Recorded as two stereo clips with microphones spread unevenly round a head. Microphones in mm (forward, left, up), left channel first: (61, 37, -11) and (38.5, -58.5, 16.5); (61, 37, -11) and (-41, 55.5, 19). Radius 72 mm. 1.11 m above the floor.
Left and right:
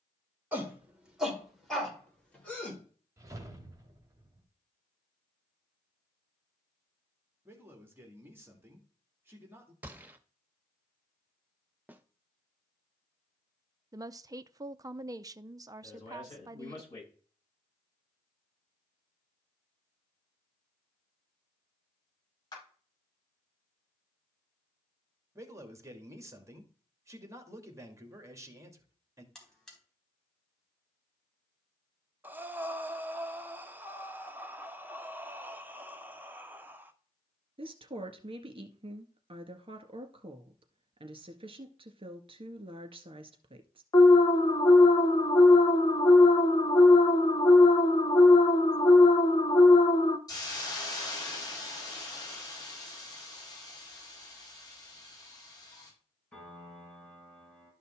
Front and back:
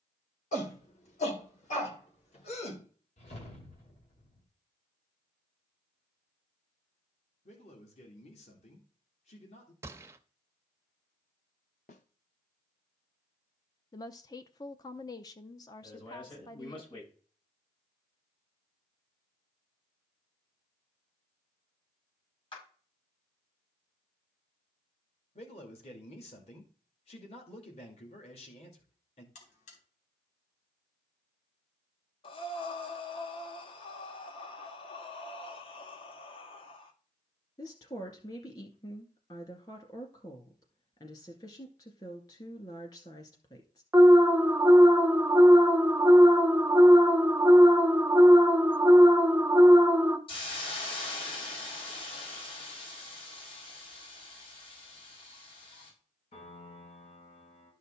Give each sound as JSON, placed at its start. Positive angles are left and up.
{"t": 0.5, "sound": "a shout", "azimuth_deg": -30, "distance_m": 4.5}
{"t": 3.2, "sound": "a whoosh", "azimuth_deg": -45, "distance_m": 2.5}
{"t": 7.5, "sound": "a man speaking", "azimuth_deg": -30, "distance_m": 2.5}
{"t": 9.8, "sound": "a gunshot", "azimuth_deg": -155, "distance_m": 0.6}
{"t": 11.9, "sound": "a snare drum", "azimuth_deg": -45, "distance_m": 0.9}
{"t": 13.9, "sound": "a woman speaking", "azimuth_deg": -40, "distance_m": 0.5}
{"t": 15.8, "sound": "a man speaking", "azimuth_deg": 30, "distance_m": 7.5}
{"t": 22.5, "sound": "a clap", "azimuth_deg": 30, "distance_m": 5.5}
{"t": 25.4, "sound": "a man speaking", "azimuth_deg": -40, "distance_m": 2.5}
{"t": 29.4, "sound": "a buzzer", "azimuth_deg": -10, "distance_m": 3.5}
{"t": 32.2, "sound": "breathing", "azimuth_deg": -25, "distance_m": 1.2}
{"t": 37.6, "sound": "a woman speaking", "azimuth_deg": -70, "distance_m": 1.9}
{"t": 43.9, "sound": "an alarm", "azimuth_deg": 90, "distance_m": 1.0}
{"t": 50.3, "sound": "a hiss", "azimuth_deg": 25, "distance_m": 5.0}
{"t": 56.3, "sound": "a piano", "azimuth_deg": 5, "distance_m": 7.0}